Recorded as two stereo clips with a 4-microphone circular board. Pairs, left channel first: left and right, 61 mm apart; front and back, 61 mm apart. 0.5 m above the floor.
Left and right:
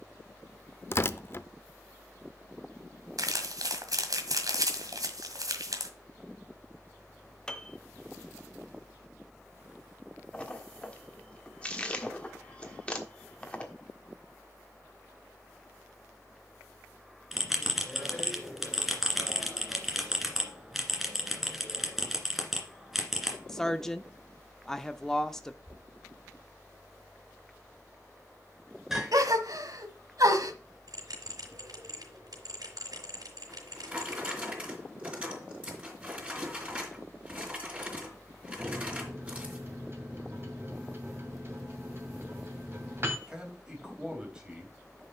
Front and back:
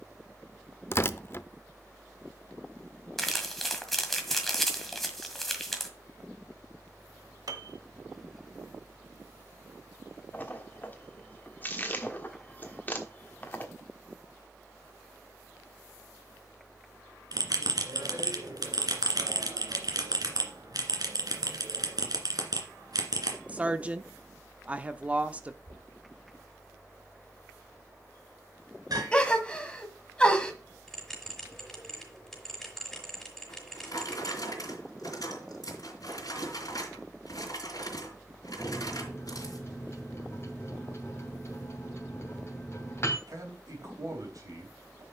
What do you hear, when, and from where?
0.9 s tearing paper: 45° left, 0.5 m
3.2 s crumpling: 85° right, 1.5 m
7.5 s a piano: 165° left, 1.0 m
10.3 s a splash: 30° left, 1.4 m
17.3 s a bell: straight behind, 2 m
23.5 s a woman speaking: 160° left, 0.7 m
25.7 s knocking: straight behind, 4 m
29.1 s a gasp: 75° right, 1.3 m
30.9 s a bell: 85° right, 4.5 m
33.5 s a drawer: 20° right, 3.5 m
38.6 s a microwave: 45° right, 2.5 m
43.3 s a man speaking: 170° right, 3.5 m